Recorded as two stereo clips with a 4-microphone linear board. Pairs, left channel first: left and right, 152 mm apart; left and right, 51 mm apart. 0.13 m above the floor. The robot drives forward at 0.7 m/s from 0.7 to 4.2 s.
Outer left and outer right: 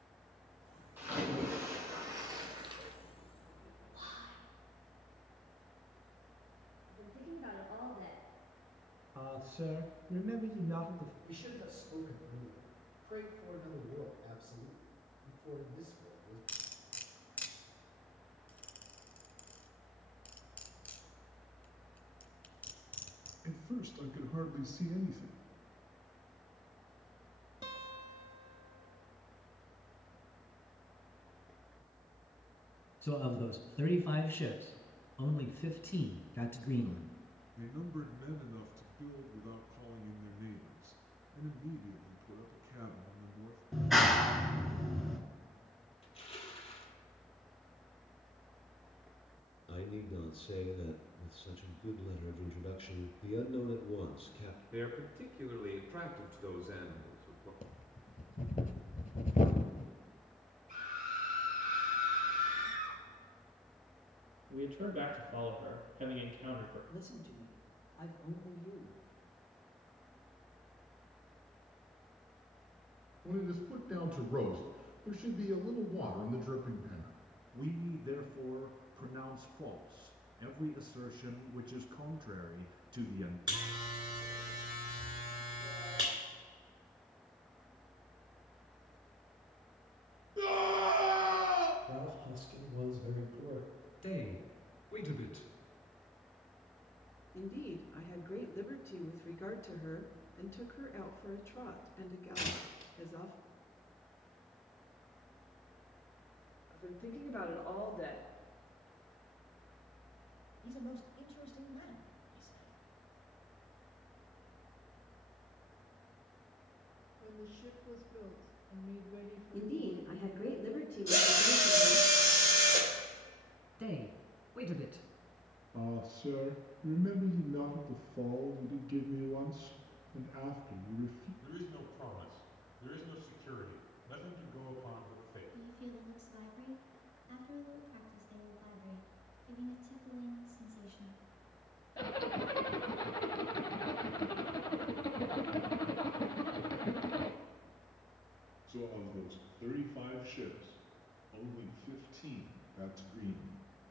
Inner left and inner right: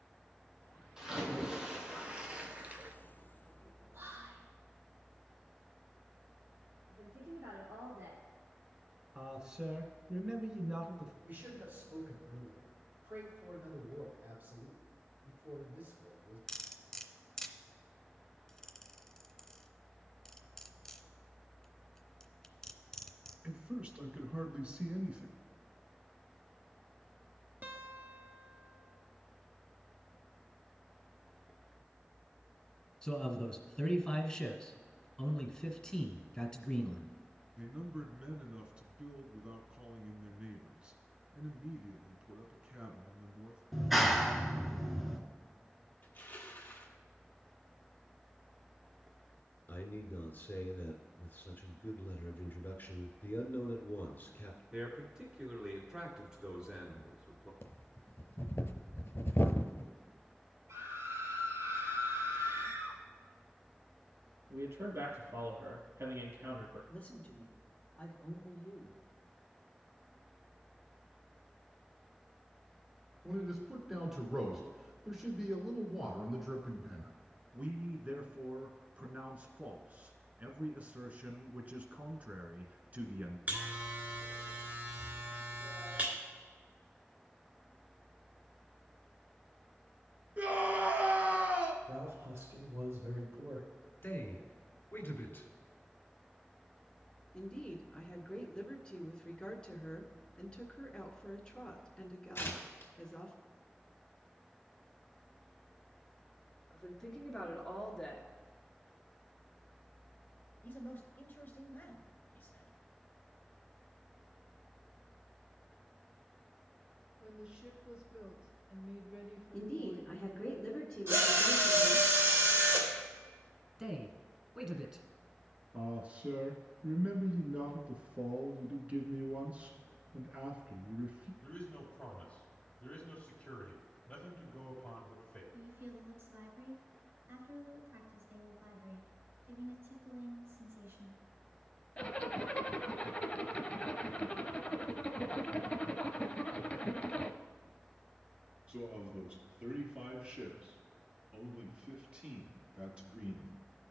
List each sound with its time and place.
1.0 s a splash: 15° right (ahead or behind), 1.8 m; by 3.0 s 40° right (ahead or behind), 0.7 m
3.9 s whispering: 55° right (ahead or behind), 4 m
6.9 s a woman speaking: 40° right (ahead or behind), 2.5 m
9.2 s a man speaking: 20° right (ahead or behind), 1.1 m
11.2 s a man speaking: 40° right (ahead or behind), 4 m
16.5 s cutlery clinking: 10° left (ahead or behind), 0.7 m
23.4 s a man speaking: 30° right (ahead or behind), 1.5 m
27.6 s a guitar: 35° right (ahead or behind), 0.9 m
33.0 s a man speaking: 15° left (ahead or behind), 1.1 m
37.6 s a man speaking: 20° right (ahead or behind), 1.1 m
43.7 s a clap: centre (ahead or behind), 1.3 m
46.0 s crushing: 40° left (ahead or behind), 1.3 m
49.7 s a man speaking: 40° left (ahead or behind), 2 m
54.7 s a man speaking: 15° right (ahead or behind), 2.0 m
57.6 s breathing: 55° left (ahead or behind), 0.6 m
60.7 s a scream: 65° right (ahead or behind), 3 m
64.5 s a man speaking: 65° right (ahead or behind), 2.5 m
66.9 s a man speaking: 25° left (ahead or behind), 3 m
73.2 s a man speaking: 10° right (ahead or behind), 2.0 m
77.5 s a man speaking: 30° right (ahead or behind), 1.3 m
83.5 s a buzzer: 30° right (ahead or behind), 2.5 m
90.4 s a scream: 35° right (ahead or behind), 1.7 m
91.9 s a man speaking: 60° right (ahead or behind), 3 m
94.0 s a man speaking: 45° left (ahead or behind), 2.5 m
97.3 s a woman speaking: 20° left (ahead or behind), 1.5 m
102.3 s tearing paper: 55° left (ahead or behind), 2 m
106.7 s a woman speaking: 10° left (ahead or behind), 2 m
110.6 s a man speaking: 45° left (ahead or behind), 1.9 m
117.2 s a woman speaking: 20° right (ahead or behind), 2.5 m
119.5 s a woman speaking: 15° left (ahead or behind), 1.6 m
121.1 s a drill: 65° right (ahead or behind), 3 m
123.8 s a man speaking: 10° right (ahead or behind), 1.1 m
125.7 s a man speaking: 30° right (ahead or behind), 1.6 m
131.4 s a man speaking: 30° left (ahead or behind), 3 m
135.5 s a woman speaking: 50° right (ahead or behind), 2.5 m
142.0 s a zipper: 25° left (ahead or behind), 0.5 m
148.7 s a man speaking: 25° right (ahead or behind), 2.5 m